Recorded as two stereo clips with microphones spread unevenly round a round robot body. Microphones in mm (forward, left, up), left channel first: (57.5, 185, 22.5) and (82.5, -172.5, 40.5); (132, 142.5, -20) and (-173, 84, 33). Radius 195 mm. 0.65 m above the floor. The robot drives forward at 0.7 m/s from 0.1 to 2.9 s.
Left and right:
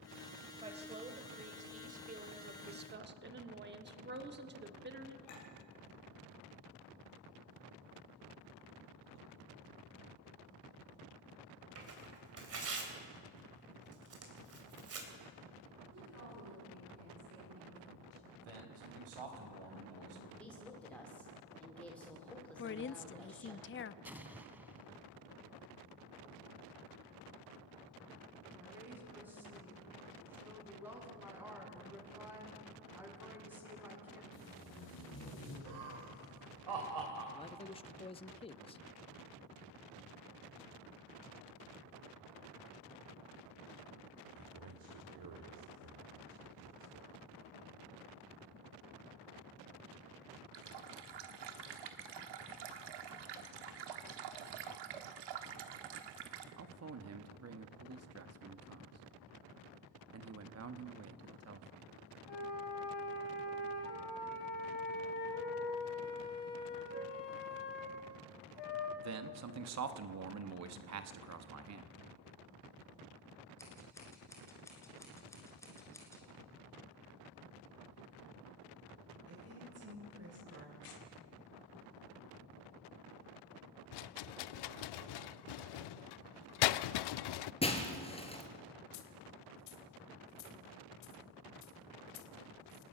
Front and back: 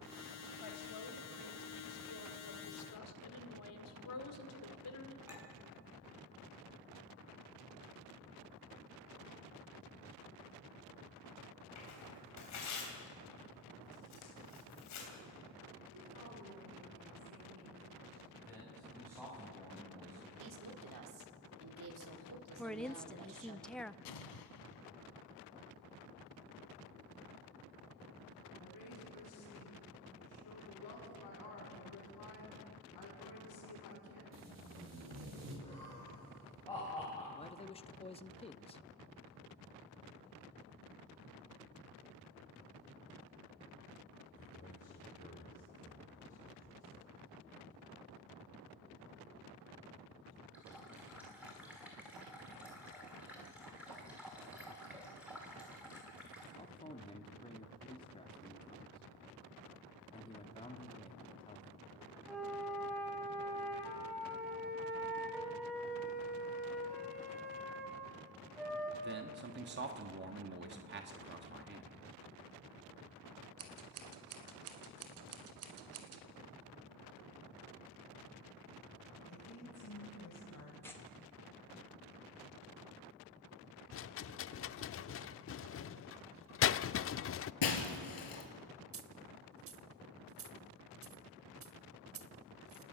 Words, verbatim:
By slow degrees, these feelings of disgust and annoyance rose into the bitter These looked at us and gave so hopeless. For an instant, they seemed terrified. Why do they wish to poison pigs? I'll phone him to bring the police draft when he comes. And he went bounding away on the telephone. Then, something soft and warm and moist passed across my hand.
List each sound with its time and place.
0.6 s a woman speaking: 10° right, 3 m; by 5.2 s 25° right, 1.6 m
5.2 s a clink: 110° left, 5.5 m
11.8 s tearing paper: 35° right, 3.5 m
15.9 s a woman speaking: 140° right, 8.5 m
18.4 s a man speaking: 80° right, 4 m
20.4 s a woman speaking: straight behind, 2.5 m
22.6 s a woman speaking: 80° left, 0.5 m
24.1 s an explosion: 5° right, 0.9 m
28.6 s a woman speaking: straight ahead, 7 m
34.3 s tape being pulled: 155° left, 5 m
35.6 s laughter: 70° right, 2.5 m
37.4 s a man speaking: 40° left, 0.5 m
44.3 s a man speaking: 60° right, 1.8 m
50.5 s a running tap: 80° right, 1.2 m
56.6 s a man speaking: 50° right, 1.2 m
62.3 s a flute: 100° left, 5.5 m
69.0 s a man speaking: 110° right, 1.1 m
73.6 s scissors: straight behind, 1.7 m
79.3 s a woman speaking: 35° right, 3 m
80.8 s tearing paper: 90° left, 2.5 m
83.9 s a rattle: 65° left, 0.5 m
87.6 s breaking glass: 20° left, 3 m
88.9 s a dropped coin: 145° left, 1.3 m